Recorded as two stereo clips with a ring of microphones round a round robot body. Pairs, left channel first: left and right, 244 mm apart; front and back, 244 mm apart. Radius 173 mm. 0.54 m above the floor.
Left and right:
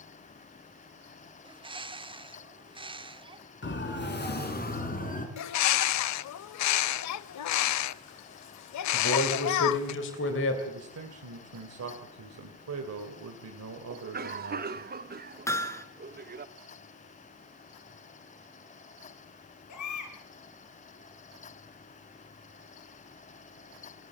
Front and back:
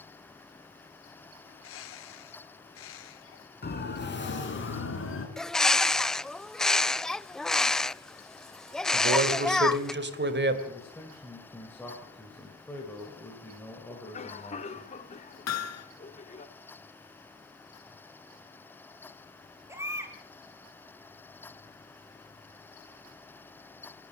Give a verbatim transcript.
Sitting just where they have the distinction between Socrates and Plato would be no other than that.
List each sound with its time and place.
1.4 s a bird: 25° right, 1.2 m
3.6 s a siren: 50° left, 4.5 m; by 5.3 s 35° left, 5 m
5.4 s a bird: 90° left, 0.6 m
8.9 s a man speaking: 140° left, 3 m
10.7 s a man speaking: 85° right, 2.5 m
13.9 s a cough: 55° right, 1.1 m
15.5 s hammering: 10° left, 2.5 m
19.7 s a baby crying: 100° left, 4.5 m